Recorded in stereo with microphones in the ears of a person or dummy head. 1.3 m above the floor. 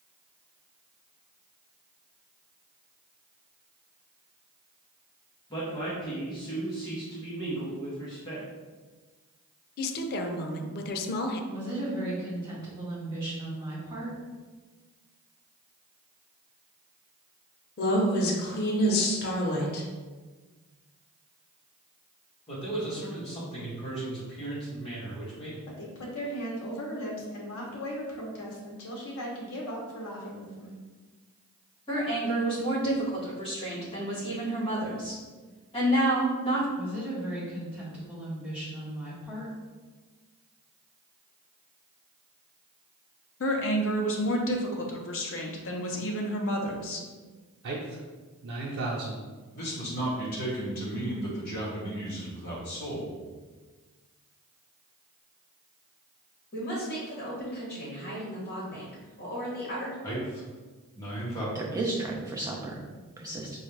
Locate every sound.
5.5 s a man speaking: 20° left (ahead or behind), 1.0 m
9.8 s a woman speaking: 50° left (ahead or behind), 0.5 m
11.5 s a woman speaking: 20° right (ahead or behind), 1.6 m
17.8 s a woman speaking: 50° left (ahead or behind), 0.8 m
22.5 s a man speaking: 30° left (ahead or behind), 1.3 m
25.7 s a woman speaking: 65° left (ahead or behind), 0.9 m
31.9 s a woman speaking: 30° left (ahead or behind), 1.8 m
36.8 s a woman speaking: centre (ahead or behind), 1.5 m
43.4 s a woman speaking: 60° left (ahead or behind), 0.6 m
47.6 s a man speaking: 60° right (ahead or behind), 0.7 m
49.5 s a man speaking: 45° left (ahead or behind), 1.0 m
56.5 s a woman speaking: 45° left (ahead or behind), 1.3 m
60.0 s a man speaking: 20° left (ahead or behind), 1.3 m
61.5 s a woman speaking: 15° right (ahead or behind), 0.5 m